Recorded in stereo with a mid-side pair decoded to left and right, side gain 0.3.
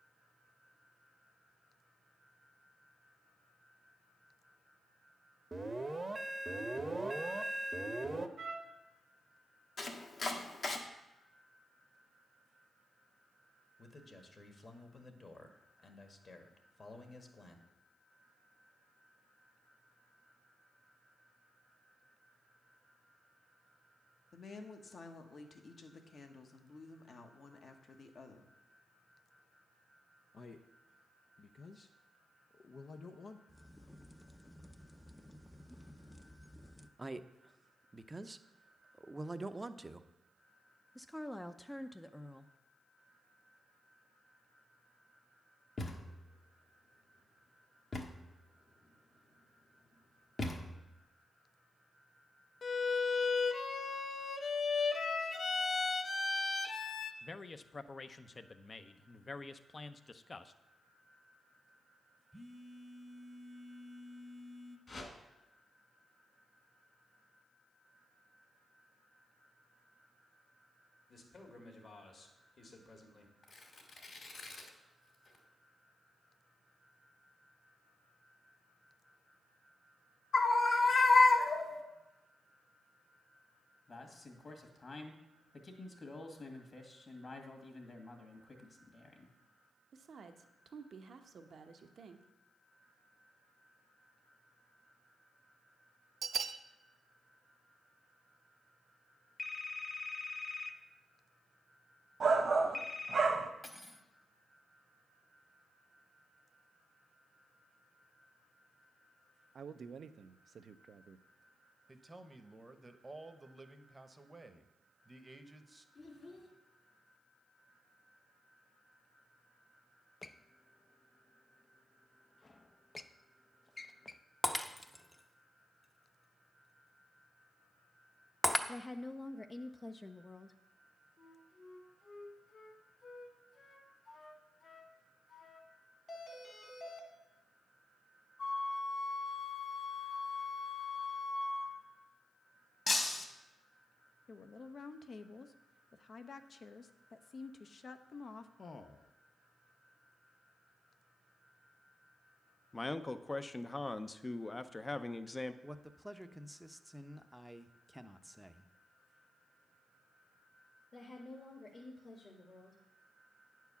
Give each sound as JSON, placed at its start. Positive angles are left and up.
{"t": 5.5, "sound": "an alarm", "azimuth_deg": -25, "distance_m": 0.9}
{"t": 8.4, "sound": "a trumpet", "azimuth_deg": -70, "distance_m": 1.2}
{"t": 9.8, "sound": "chopping", "azimuth_deg": 60, "distance_m": 1.4}
{"t": 13.8, "sound": "a man speaking", "azimuth_deg": 50, "distance_m": 1.6}
{"t": 24.3, "sound": "a woman speaking", "azimuth_deg": 60, "distance_m": 1.3}
{"t": 30.3, "sound": "a man speaking", "azimuth_deg": 60, "distance_m": 0.6}
{"t": 33.5, "sound": "a crack", "azimuth_deg": 5, "distance_m": 0.6}
{"t": 37.0, "sound": "a man speaking", "azimuth_deg": -25, "distance_m": 0.7}
{"t": 41.0, "sound": "a woman speaking", "azimuth_deg": 10, "distance_m": 0.6}
{"t": 45.8, "sound": "a thud", "azimuth_deg": 50, "distance_m": 1.3}
{"t": 52.6, "sound": "a violin", "azimuth_deg": 55, "distance_m": 0.7}
{"t": 57.2, "sound": "a man speaking", "azimuth_deg": 40, "distance_m": 0.7}
{"t": 62.3, "sound": "a phone buzzing", "azimuth_deg": -5, "distance_m": 0.8}
{"t": 64.9, "sound": "a whoosh", "azimuth_deg": 45, "distance_m": 2.0}
{"t": 71.1, "sound": "a man speaking", "azimuth_deg": 60, "distance_m": 2.0}
{"t": 73.4, "sound": "tearing paper", "azimuth_deg": 65, "distance_m": 2.5}
{"t": 80.3, "sound": "a scream", "azimuth_deg": 70, "distance_m": 1.8}
{"t": 83.9, "sound": "a man speaking", "azimuth_deg": 50, "distance_m": 2.0}
{"t": 89.9, "sound": "a woman speaking", "azimuth_deg": -65, "distance_m": 0.9}
{"t": 96.2, "sound": "a bell", "azimuth_deg": -65, "distance_m": 0.5}
{"t": 99.4, "sound": "a phone ringing", "azimuth_deg": 45, "distance_m": 1.0}
{"t": 102.2, "sound": "a shout", "azimuth_deg": -55, "distance_m": 1.2}
{"t": 103.6, "sound": "cutlery clinking", "azimuth_deg": 30, "distance_m": 1.3}
{"t": 109.5, "sound": "a man speaking", "azimuth_deg": -65, "distance_m": 0.6}
{"t": 111.9, "sound": "a man speaking", "azimuth_deg": -25, "distance_m": 0.9}
{"t": 116.0, "sound": "a child speaking", "azimuth_deg": 50, "distance_m": 2.5}
{"t": 120.2, "sound": "a squeak", "azimuth_deg": 35, "distance_m": 0.5}
{"t": 124.4, "sound": "breaking glass", "azimuth_deg": 20, "distance_m": 0.8}
{"t": 128.7, "sound": "a woman speaking", "azimuth_deg": 30, "distance_m": 0.5}
{"t": 131.2, "sound": "a flute", "azimuth_deg": 60, "distance_m": 1.9}
{"t": 136.1, "sound": "a doorbell", "azimuth_deg": 50, "distance_m": 2.0}
{"t": 138.4, "sound": "a flute", "azimuth_deg": 70, "distance_m": 2.5}
{"t": 142.9, "sound": "breaking glass", "azimuth_deg": 45, "distance_m": 1.9}
{"t": 144.3, "sound": "a woman speaking", "azimuth_deg": 60, "distance_m": 0.8}
{"t": 148.6, "sound": "a man speaking", "azimuth_deg": 50, "distance_m": 0.7}
{"t": 152.7, "sound": "a man speaking", "azimuth_deg": 30, "distance_m": 0.6}
{"t": 155.6, "sound": "a man speaking", "azimuth_deg": 0, "distance_m": 0.7}
{"t": 160.9, "sound": "a woman speaking", "azimuth_deg": 45, "distance_m": 1.5}